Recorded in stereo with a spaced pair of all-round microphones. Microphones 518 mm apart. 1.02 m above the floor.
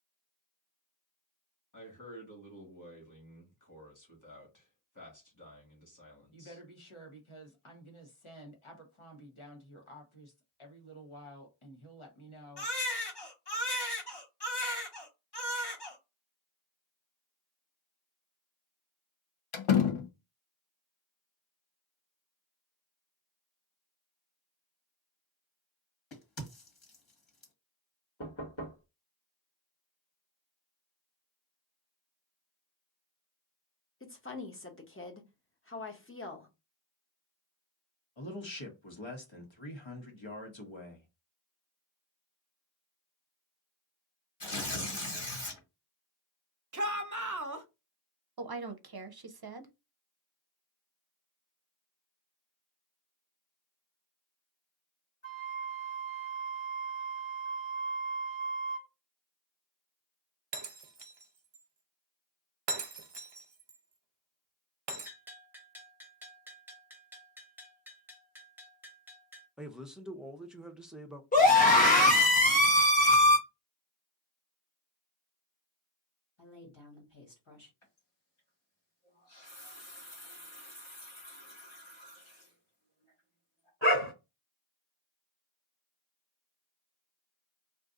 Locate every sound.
1.7 s a man speaking: 40° left (ahead or behind), 1.5 m
6.3 s a woman speaking: 75° left (ahead or behind), 1.1 m
12.6 s a baby crying: 55° left (ahead or behind), 1.1 m
19.5 s a door slam: 80° left, 0.7 m
26.1 s a crack: 65° left (ahead or behind), 1.6 m
28.2 s knocking: 75° left (ahead or behind), 1.1 m
34.0 s a woman speaking: 25° left (ahead or behind), 0.8 m
38.2 s a man speaking: 65° left (ahead or behind), 1.1 m
44.4 s tearing paper: 60° left (ahead or behind), 1.6 m
46.7 s a shout: 40° right (ahead or behind), 0.6 m
48.4 s a woman speaking: 50° right (ahead or behind), 0.5 m
55.2 s a flute: 60° left (ahead or behind), 1.4 m
60.5 s breaking glass: 60° right (ahead or behind), 0.5 m
65.0 s a bell: 5° right (ahead or behind), 0.6 m
69.6 s a man speaking: centre (ahead or behind), 0.5 m
71.3 s a scream: 15° left (ahead or behind), 0.8 m
76.4 s a woman speaking: 55° left (ahead or behind), 1.8 m
77.8 s a running tap: 65° left (ahead or behind), 1.5 m
83.8 s a dog barking: 25° left (ahead or behind), 1.4 m